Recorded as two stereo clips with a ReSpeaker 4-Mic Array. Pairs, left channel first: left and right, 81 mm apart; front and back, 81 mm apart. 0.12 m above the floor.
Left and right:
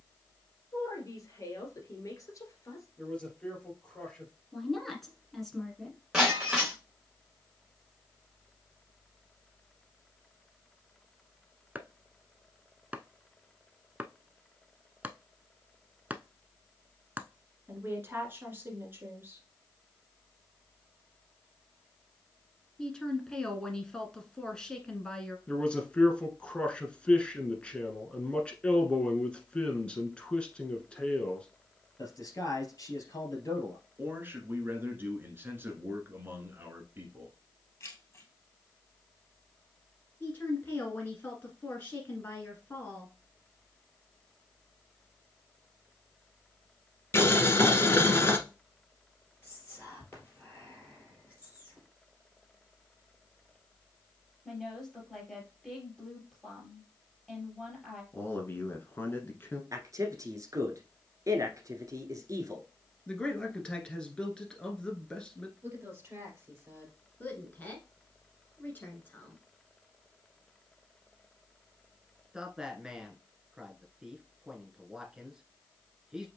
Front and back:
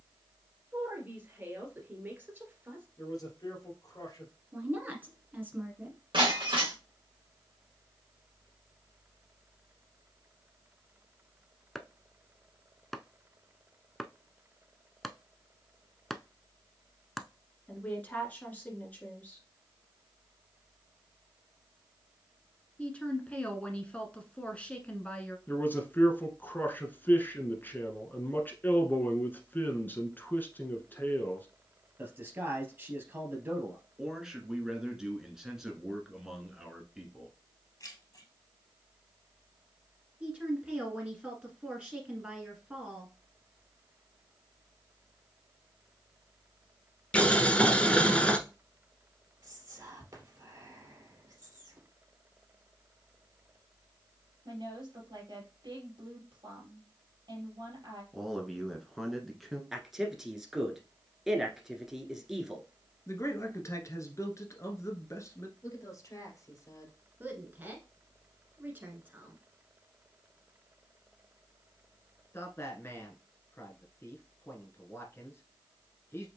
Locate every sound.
0.7 s a woman speaking: 120° left, 2 m
3.0 s a man speaking: 20° left, 2.5 m
4.5 s a woman speaking: 170° left, 1.2 m
6.1 s breaking glass: 170° right, 2.5 m
11.8 s chopping: 80° right, 0.5 m
17.7 s a woman speaking: 55° right, 1.9 m
22.8 s a woman speaking: 30° left, 1.1 m
25.5 s a man speaking: 30° left, 1.1 m
32.0 s a man speaking: 125° left, 2.5 m
34.0 s a man speaking: 100° right, 1.4 m
37.8 s keys jangling: 35° left, 1.8 m
40.2 s a woman speaking: 125° left, 1.7 m
47.1 s boiling: 65° left, 0.8 m
49.4 s whispering: 150° left, 3 m
54.5 s a woman speaking: 175° left, 3 m
58.1 s a man speaking: 85° left, 1.2 m
59.7 s a man speaking: 95° right, 1.4 m
63.1 s a man speaking: 15° left, 1.4 m
65.6 s a woman speaking: 40° right, 2.5 m
67.2 s a woman speaking: 135° left, 1.3 m
72.3 s a man speaking: 15° right, 1.4 m